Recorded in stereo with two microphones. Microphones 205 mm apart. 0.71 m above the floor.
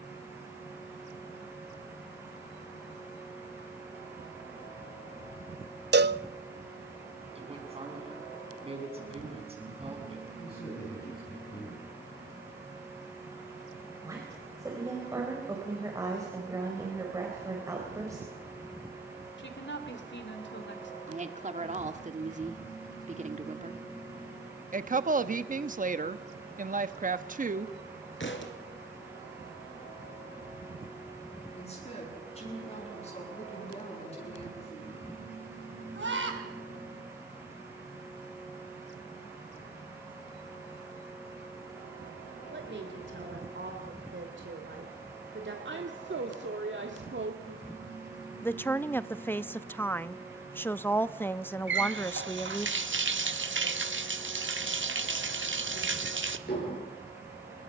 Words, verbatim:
He went farther, made its appearance in the cockpit. What? said Lenore, opening her eyes and drawing in her breath for an outburst. She cannot be seen until next month. He ain't clever at all, said Lizzie, beginning to whimper. A couple of evenings later, in Lifecraft two, instead, Jimmy found himself looking down into the amphitheater. What made you tell them all the fib to your wife? The duck. I'm so sorry I spoke. The turning of the face of time shows all things in a wondrously elusive.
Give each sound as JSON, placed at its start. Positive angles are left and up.
{"t": 5.9, "sound": "a cowbell", "side_deg": -55, "distance_m": 0.5}
{"t": 7.3, "sound": "a woman speaking", "side_deg": -30, "distance_m": 6.5}
{"t": 10.4, "sound": "a man speaking", "side_deg": 50, "distance_m": 5.5}
{"t": 14.0, "sound": "a woman speaking", "side_deg": -15, "distance_m": 4.0}
{"t": 19.4, "sound": "a woman speaking", "side_deg": 60, "distance_m": 2.5}
{"t": 21.1, "sound": "a woman speaking", "side_deg": -35, "distance_m": 1.8}
{"t": 24.7, "sound": "a woman speaking", "side_deg": -40, "distance_m": 1.0}
{"t": 28.2, "sound": "a thud", "side_deg": 70, "distance_m": 3.0}
{"t": 31.6, "sound": "a woman speaking", "side_deg": 30, "distance_m": 8.5}
{"t": 36.0, "sound": "a scream", "side_deg": -70, "distance_m": 5.5}
{"t": 42.5, "sound": "a woman speaking", "side_deg": -65, "distance_m": 3.0}
{"t": 45.6, "sound": "a woman speaking", "side_deg": -65, "distance_m": 1.6}
{"t": 48.4, "sound": "a woman speaking", "side_deg": 10, "distance_m": 0.5}
{"t": 51.7, "sound": "a running tap", "side_deg": -70, "distance_m": 1.1}
{"t": 56.5, "sound": "dishes clattering", "side_deg": 50, "distance_m": 8.5}